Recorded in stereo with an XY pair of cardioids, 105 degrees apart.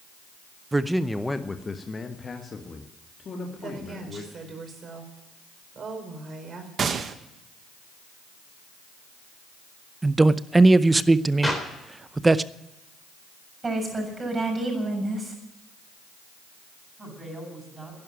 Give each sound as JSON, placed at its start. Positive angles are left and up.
{"t": 0.7, "sound": "a man speaking", "azimuth_deg": -20, "distance_m": 0.6}
{"t": 3.5, "sound": "a woman speaking", "azimuth_deg": -40, "distance_m": 4.5}
{"t": 6.8, "sound": "a gunshot", "azimuth_deg": -50, "distance_m": 1.2}
{"t": 10.0, "sound": "a man speaking", "azimuth_deg": -15, "distance_m": 0.7}
{"t": 11.4, "sound": "a clap", "azimuth_deg": 10, "distance_m": 4.0}
{"t": 13.6, "sound": "a woman speaking", "azimuth_deg": -25, "distance_m": 7.0}
{"t": 17.0, "sound": "a woman speaking", "azimuth_deg": -25, "distance_m": 7.5}